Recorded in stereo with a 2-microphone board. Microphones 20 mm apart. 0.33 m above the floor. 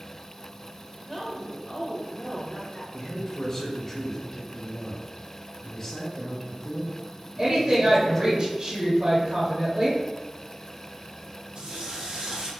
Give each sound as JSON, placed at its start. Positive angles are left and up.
{"t": 1.1, "sound": "a woman speaking", "side_deg": -15, "distance_m": 0.9}
{"t": 2.9, "sound": "a man speaking", "side_deg": 20, "distance_m": 0.9}
{"t": 7.4, "sound": "a woman speaking", "side_deg": -50, "distance_m": 1.6}
{"t": 11.6, "sound": "a running tap", "side_deg": -60, "distance_m": 1.5}